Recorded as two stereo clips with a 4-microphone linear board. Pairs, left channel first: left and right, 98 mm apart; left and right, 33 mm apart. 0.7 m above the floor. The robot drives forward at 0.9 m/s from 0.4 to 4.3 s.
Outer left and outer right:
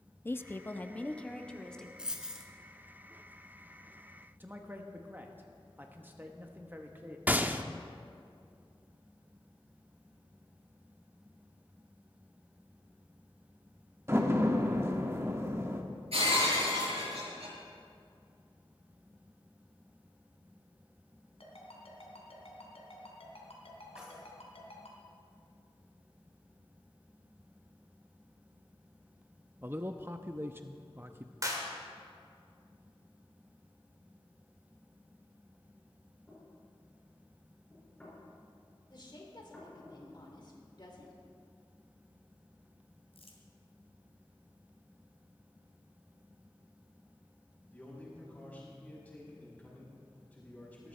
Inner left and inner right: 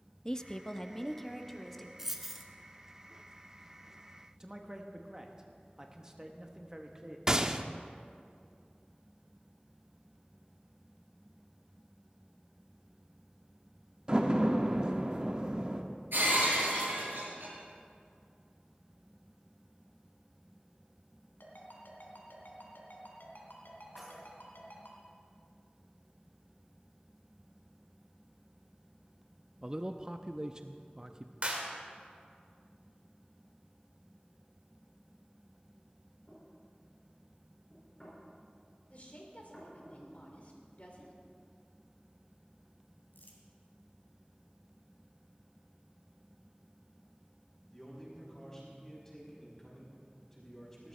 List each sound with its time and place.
0.2 s a woman speaking: 25° left (ahead or behind), 0.5 m; by 1.9 s 5° left (ahead or behind), 1.6 m
2.0 s a dropped coin: 10° right (ahead or behind), 1.0 m; by 2.5 s 5° right (ahead or behind), 1.4 m
4.4 s a man speaking: 20° right (ahead or behind), 1.2 m
7.3 s a gunshot: 20° right (ahead or behind), 0.6 m
14.1 s a door slam: 25° right (ahead or behind), 1.2 m
16.1 s breaking glass: 85° right, 7 m
21.4 s a ringtone: 85° left, 3 m
23.9 s keys jangling: 10° right (ahead or behind), 3.5 m
29.6 s a man speaking: 25° right (ahead or behind), 0.5 m
31.4 s a clap: 35° right (ahead or behind), 2.5 m
36.3 s knocking: 10° left (ahead or behind), 7 m
38.9 s a woman speaking: 50° left (ahead or behind), 3 m
43.1 s crumpling: 90° left, 2.5 m
47.7 s a man speaking: 15° left (ahead or behind), 5.5 m